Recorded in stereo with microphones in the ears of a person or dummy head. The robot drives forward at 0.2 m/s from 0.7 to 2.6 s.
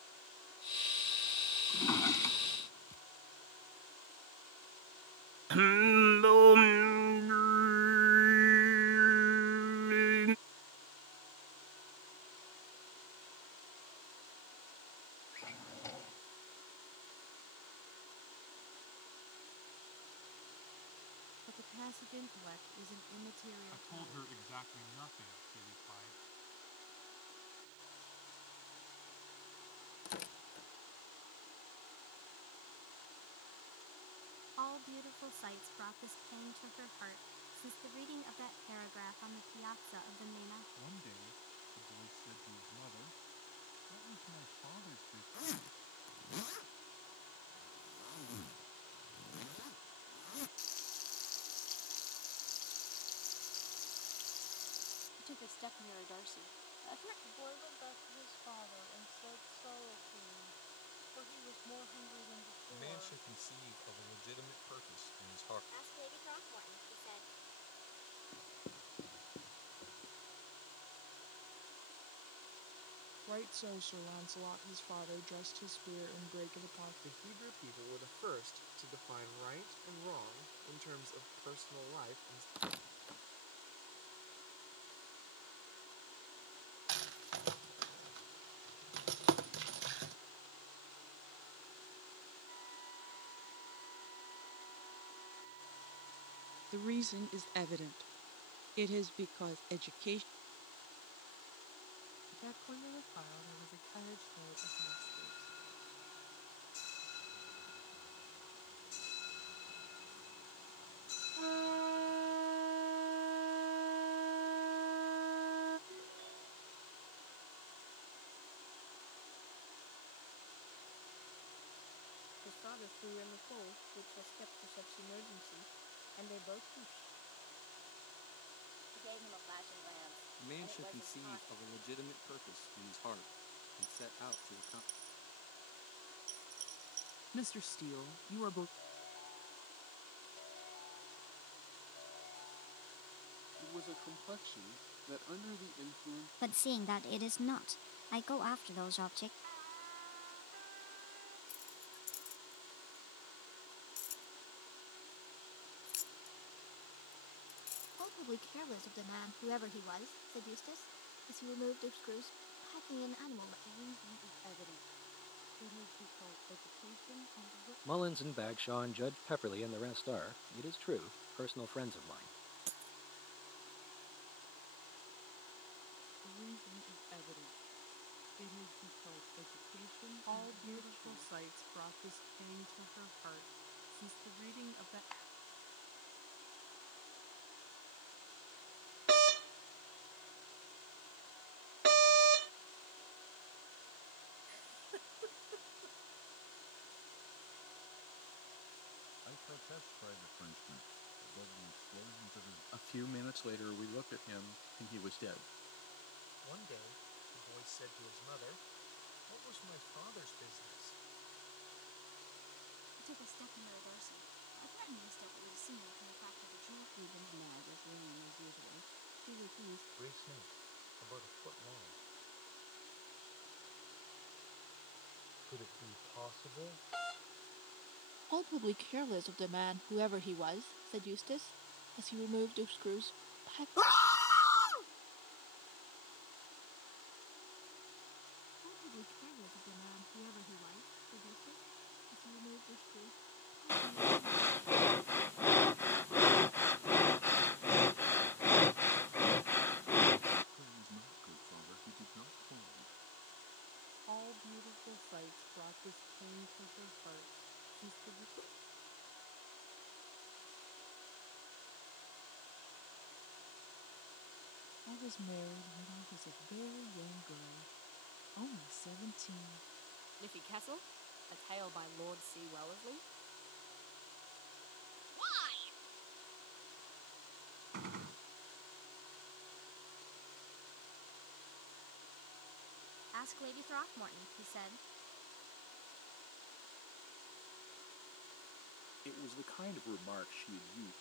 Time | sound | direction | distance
1.7 | a drawer | 15° left (ahead or behind) | ?
5.5 | singing | 65° right (ahead or behind) | ?
15.3 | a drawer | 15° left (ahead or behind) | ?
21.5 | a woman speaking | 60° right (ahead or behind) | ?
23.7 | a man speaking | 10° left (ahead or behind) | ?
30.1 | tearing paper | 45° left (ahead or behind) | ?
34.6 | a woman speaking | 65° right (ahead or behind) | ?
40.8 | a man speaking | 55° left (ahead or behind) | ?
45.3 | a zipper | 60° left (ahead or behind) | ?
50.6 | frying | 45° left (ahead or behind) | ?
55.2 | a woman speaking | 25° left (ahead or behind) | ?
57.2 | a woman speaking | 25° left (ahead or behind) | ?
62.7 | a man speaking | 65° left (ahead or behind) | ?
65.7 | a woman speaking | 35° left (ahead or behind) | ?
68.3 | writing | 40° left (ahead or behind) | ?
73.3 | a woman speaking | 50° right (ahead or behind) | ?
77.0 | a man speaking | 50° right (ahead or behind) | ?
82.5 | tearing paper | 10° right (ahead or behind) | ?
86.9 | a rattle | 60° right (ahead or behind) | ?
92.5 | a trumpet | 80° right | ?
96.7 | a woman speaking | 55° right (ahead or behind) | ?
102.3 | a woman speaking | 60° left (ahead or behind) | ?
104.5 | a bell | 70° left (ahead or behind) | ?
111.4 | a flute | 75° right (ahead or behind) | ?
115.9 | a ringtone | 55° right (ahead or behind) | ?
122.5 | a woman speaking | 50° left (ahead or behind) | ?
128.9 | a woman speaking | 25° right (ahead or behind) | ?
130.4 | a man speaking | 50° left (ahead or behind) | ?
133.8 | a dropped coin | 50° right (ahead or behind) | ?
137.3 | a woman speaking | 60° left (ahead or behind) | ?
138.8 | a ringtone | 60° left (ahead or behind) | ?
143.6 | a man speaking | 25° right (ahead or behind) | ?
146.4 | a woman speaking | 55° left (ahead or behind) | ?
149.4 | a trumpet | 45° right (ahead or behind) | ?
151.5 | keys jangling | 60° left (ahead or behind) | ?
158.0 | a woman speaking | 75° left (ahead or behind) | ?
163.7 | a woman speaking | 20° left (ahead or behind) | ?
167.8 | a man speaking | 5° left (ahead or behind) | ?
172.7 | breaking glass | 40° right (ahead or behind) | ?
176.2 | a woman speaking | 5° left (ahead or behind) | ?
180.3 | a woman speaking | 55° right (ahead or behind) | ?
185.1 | a clap | centre (ahead or behind) | ?
189.1 | a doorbell | 60° right (ahead or behind) | ?
194.5 | a giggle | 40° right (ahead or behind) | ?
199.2 | a man speaking | 75° left (ahead or behind) | ?
202.7 | a man speaking | 75° left (ahead or behind) | ?
206.4 | a man speaking | 75° left (ahead or behind) | ?
213.0 | a woman speaking | 80° right | ?
217.0 | a woman speaking | 80° right | ?
220.0 | a man speaking | 20° right (ahead or behind) | ?
225.5 | a man speaking | 5° left (ahead or behind) | ?
226.9 | a doorbell | centre (ahead or behind) | ?
228.3 | a woman speaking | 40° right (ahead or behind) | ?
233.8 | a scream | 15° left (ahead or behind) | ?
238.6 | a woman speaking | 40° left (ahead or behind) | ?
243.7 | breathing | 10° left (ahead or behind) | ?
250.5 | a man speaking | 80° right | ?
254.1 | a woman speaking | 45° right (ahead or behind) | ?
258.4 | a whoosh | 65° left (ahead or behind) | ?
264.9 | a woman speaking | 80° left | ?
270.2 | a woman speaking | 35° right (ahead or behind) | ?
275.2 | a shout | 75° right (ahead or behind) | ?
277.7 | a gunshot | 55° right (ahead or behind) | ?
283.1 | a woman speaking | 70° right (ahead or behind) | ?
289.1 | a man speaking | 45° left (ahead or behind) | ?